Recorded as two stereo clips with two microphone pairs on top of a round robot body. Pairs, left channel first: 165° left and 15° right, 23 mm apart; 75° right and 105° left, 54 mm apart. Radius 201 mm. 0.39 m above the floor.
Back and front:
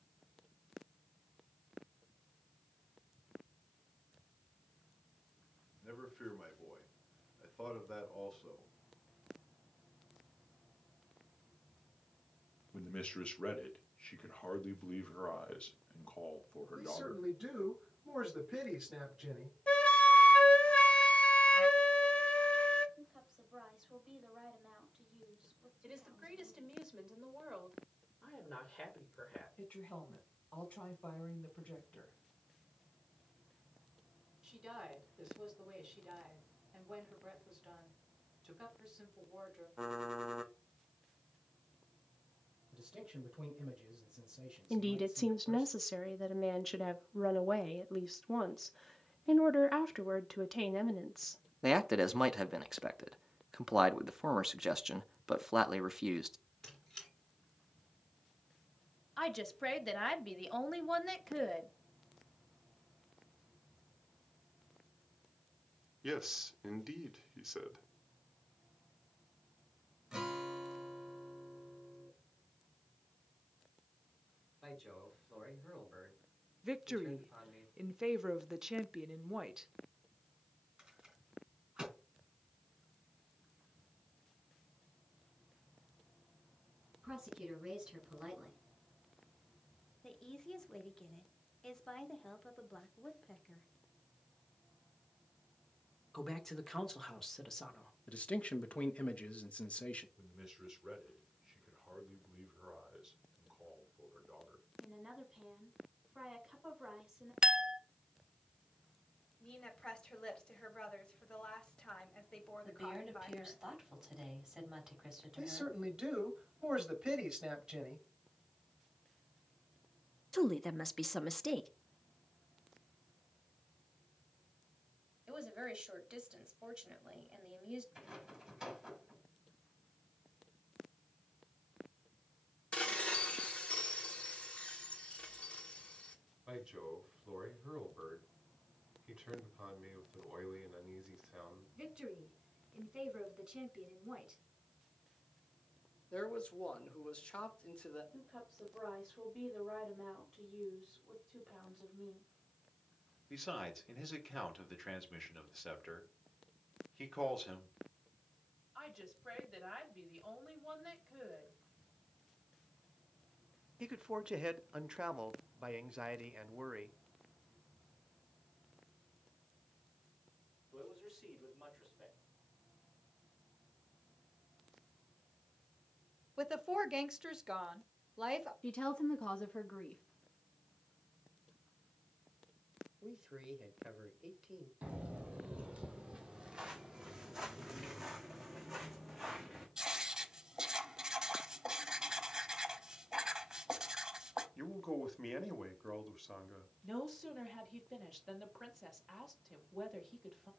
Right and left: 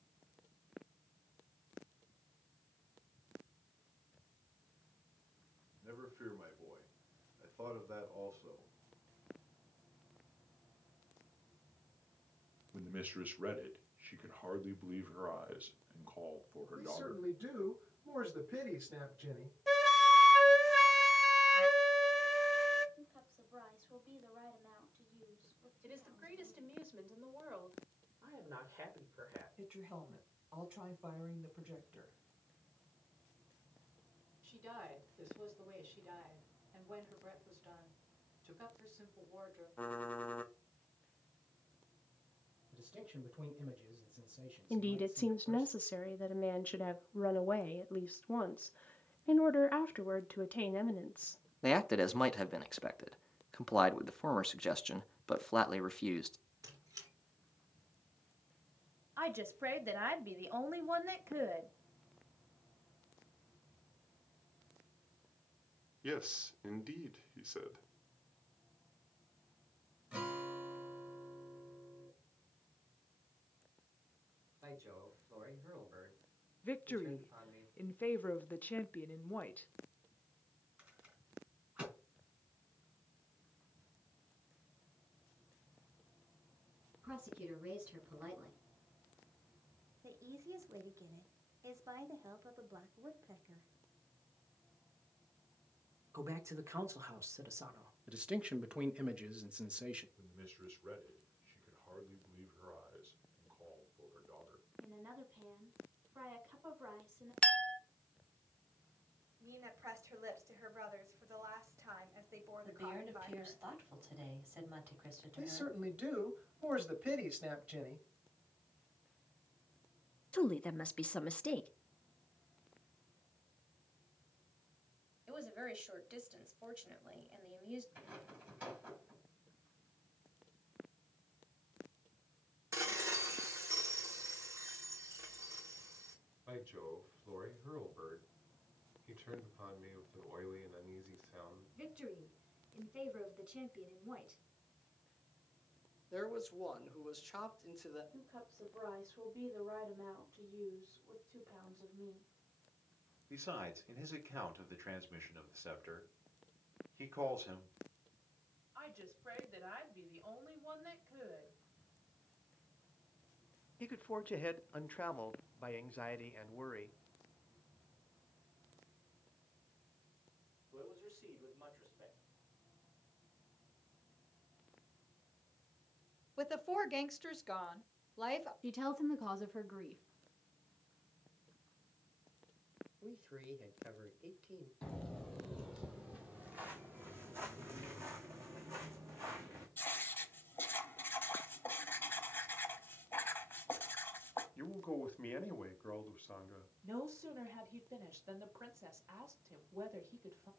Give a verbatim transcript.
Never fear, my boy. I thought of that also. When the mistress read it, she could hardly believe her eyes and called for her we daughter. We certainly do. More's the pity, snapped Jenny. Two cups of rice will be the right amount to use. It is the greatest amusement in the world. I am not happy, perhaps. Hit your helmet. I'll try firing the projector. She died. This was the way she died. And when her breath was done, took up her simple wardrobe. The distinction between images and sensations. Indeed, it seems necessary that a man should have run away at least once, in order afterward to attain eminence. They acted as might have been expected, complied with the former suggestion, but flatly refused. I just prayed that I'd be the only one that could. Yes, indeed, he said. By Jove, Florrie Hurlbird. Victory in favor of the champion in white. Prosecutor raised her politely. The easiest way to get it is by the help of a black woodpecker. Go back to the council house, said Asano. The distinction between images and sensation. When the mistress read it, she could hardly believe her eyes and called for her daughter. In another pan, fry a cup of rice in a... Nina pressed her lips to her brother's for the last time as they bore the, the cotton binder. The Baird appears thoughtful today, said Monte Cristo to her. They certainly do. More's the pity, snapped Jenny. Truly, there must be some mistake. It was a very short distance, fortunately, and the amused... By Jove, Florrie Hurlbird. He turned upon me with an oily and uneasy sound. Victory in favor of the champion in white. There was one who was chopped into the... Two cups of rice will be the right amount to use with two pounds of meat. Besides, in his account of the transmission of the scepter, he calls him... I just prayed that I'd be the only one that could. He could forge ahead untrammeled by anxiety and worry. It was received with much respect. With the four gangsters gone, life... She tells him the cause of her grief. We three had covered eighteen... You will go with me anyway, growled Usanga. No sooner had he finished than the princess asked him whether he could find...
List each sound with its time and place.
5.8 s a man speaking: 85° left, 2.5 m
12.7 s a man speaking: 150° left, 1.4 m
16.7 s a man speaking: 60° left, 4 m
19.7 s a flute: 165° right, 1.0 m
23.0 s a woman speaking: 50° left, 3.5 m
25.8 s a woman speaking: 45° left, 2.5 m
28.2 s a woman speaking: 110° left, 2.5 m
29.6 s a woman speaking: 175° left, 1.8 m
34.4 s a woman speaking: 55° left, 3 m
39.8 s typing on a keyboard: 40° right, 1.1 m
42.7 s a man speaking: 35° left, 4 m
44.7 s a woman speaking: 100° right, 0.9 m
51.6 s a man speaking: 10° right, 0.8 m
56.6 s a squeak: 95° left, 2 m
59.2 s a woman speaking: 80° left, 1.3 m
66.0 s a man speaking: 40° left, 1.6 m
70.1 s a guitar: 40° left, 2.5 m
74.6 s a man speaking: 75° left, 3.5 m
76.6 s a woman speaking: 50° right, 0.9 m
80.8 s a rattle: 40° left, 4.5 m
87.0 s a woman speaking: 40° left, 4.5 m
90.0 s a woman speaking: 95° left, 1.6 m
96.1 s a man speaking: 90° left, 1.9 m
98.1 s a man speaking: 170° left, 1.1 m
100.2 s a man speaking: 60° left, 5 m
104.8 s a woman speaking: 55° left, 4.5 m
107.4 s a clink: 15° right, 0.8 m
109.4 s a woman speaking: 115° left, 2.5 m
112.6 s a woman speaking: 50° left, 5 m
115.4 s a man speaking: 45° left, 3 m
120.3 s a woman speaking: 105° right, 0.8 m
125.3 s a woman speaking: 35° left, 2.5 m
128.0 s a rattle: 45° left, 4.5 m
132.7 s dishes clattering: 130° left, 1.8 m
136.5 s a man speaking: 50° left, 4 m
141.8 s a woman speaking: 35° left, 3 m
146.1 s a man speaking: 165° right, 1.4 m
148.1 s a woman speaking: 85° left, 3 m
153.3 s a man speaking: 80° left, 1.9 m
158.8 s a woman speaking: 60° left, 3 m
163.8 s a man speaking: 25° right, 0.9 m
170.7 s a man speaking: 65° left, 5 m
176.4 s a woman speaking: 5° left, 1.2 m
178.6 s a woman speaking: 170° right, 1.1 m
183.0 s a man speaking: 35° left, 2.0 m
184.8 s footsteps: straight ahead, 1.0 m; by 189.7 s 70° left, 2.5 m
189.8 s writing: 50° right, 1.1 m
194.6 s a man speaking: 105° right, 1.6 m
196.8 s a woman speaking: 80° left, 2.5 m